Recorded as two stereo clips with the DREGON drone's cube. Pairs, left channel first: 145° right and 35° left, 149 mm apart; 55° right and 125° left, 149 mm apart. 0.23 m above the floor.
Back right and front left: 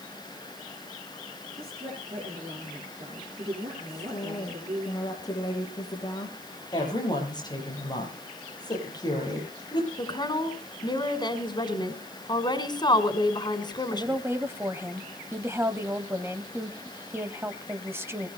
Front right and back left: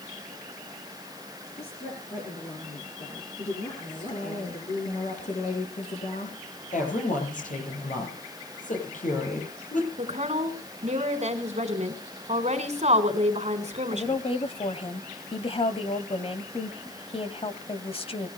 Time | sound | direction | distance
1.6 | a woman speaking | 15° right | 6 m
3.9 | a woman speaking | 85° right | 3 m
6.7 | a woman speaking | 85° right | 8.5 m
10.0 | a woman speaking | 160° left | 2 m
13.9 | a woman speaking | 35° right | 1.3 m